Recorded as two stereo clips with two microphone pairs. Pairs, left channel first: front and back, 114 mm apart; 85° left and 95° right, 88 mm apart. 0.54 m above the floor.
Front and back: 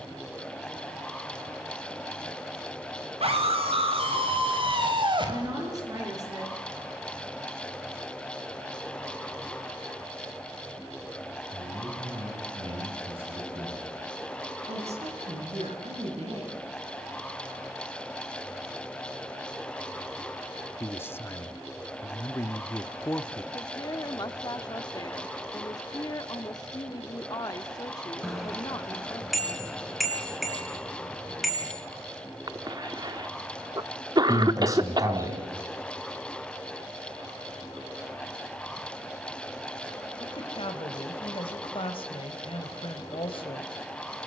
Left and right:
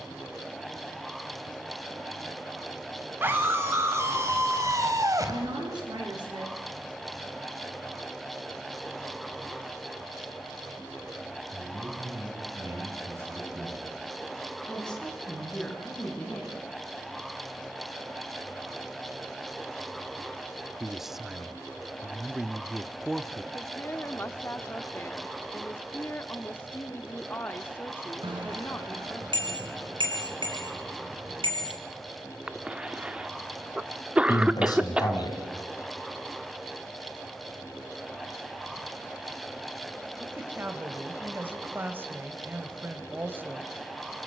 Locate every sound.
3.2 s a scream: 160° right, 3.5 m; by 5.5 s 135° right, 3.5 m
5.3 s a woman speaking: 125° right, 9.5 m
11.5 s a man speaking: 150° right, 8 m
14.7 s a woman speaking: 165° left, 6.5 m
20.8 s a man speaking: 15° right, 0.8 m
23.5 s a woman speaking: 35° left, 1.0 m
28.2 s a bicycle bell: 90° right, 4 m
32.5 s a cough: 165° right, 0.8 m
34.3 s a man speaking: 120° left, 3.5 m
40.2 s a woman speaking: 30° right, 2.5 m